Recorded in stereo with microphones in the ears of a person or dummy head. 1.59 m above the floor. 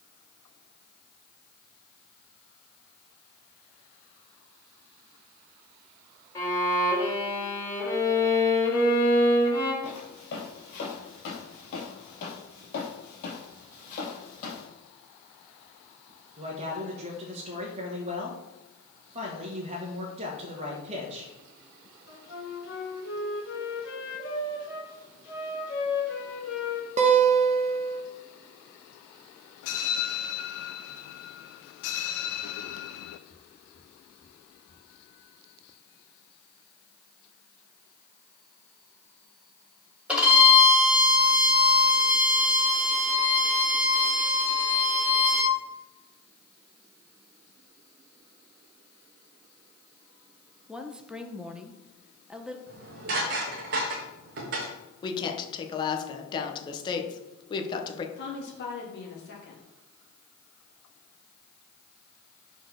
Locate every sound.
6.3 s a violin: 20° left (ahead or behind), 2.5 m
9.8 s footsteps: 50° left (ahead or behind), 2.5 m
16.4 s a man speaking: 35° right (ahead or behind), 1.5 m
22.1 s a flute: 75° left (ahead or behind), 4 m
27.0 s a guitar: 40° right (ahead or behind), 1.3 m
29.6 s a bell: 70° left (ahead or behind), 0.6 m
33.3 s footsteps: 15° right (ahead or behind), 2.5 m; by 34.9 s 10° left (ahead or behind), 2 m
40.1 s a violin: 5° right (ahead or behind), 2.5 m
50.7 s a woman speaking: 5° right (ahead or behind), 0.8 m
52.7 s dishes clattering: 45° right (ahead or behind), 1.0 m
55.0 s a woman speaking: 30° left (ahead or behind), 1.3 m
58.2 s a woman speaking: 65° left (ahead or behind), 2.5 m